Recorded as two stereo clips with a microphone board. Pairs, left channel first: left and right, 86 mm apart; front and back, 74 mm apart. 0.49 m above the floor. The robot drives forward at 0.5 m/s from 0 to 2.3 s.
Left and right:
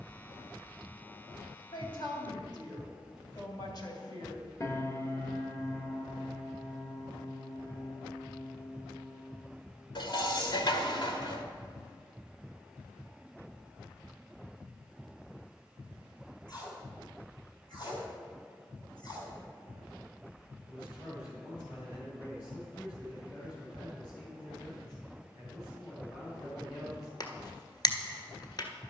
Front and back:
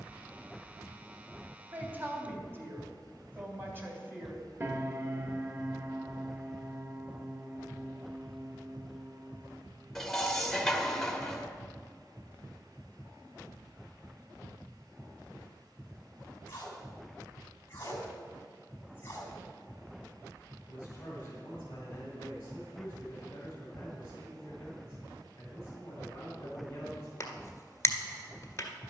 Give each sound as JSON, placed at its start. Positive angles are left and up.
{"t": 1.7, "sound": "a woman speaking", "azimuth_deg": 115, "distance_m": 3.0}
{"t": 4.6, "sound": "a piano", "azimuth_deg": 135, "distance_m": 1.3}
{"t": 9.9, "sound": "dishes clattering", "azimuth_deg": 85, "distance_m": 1.2}
{"t": 16.5, "sound": "tape being pulled", "azimuth_deg": 55, "distance_m": 3.5}
{"t": 20.7, "sound": "a man speaking", "azimuth_deg": 60, "distance_m": 6.0}
{"t": 27.2, "sound": "a crack", "azimuth_deg": 50, "distance_m": 1.5}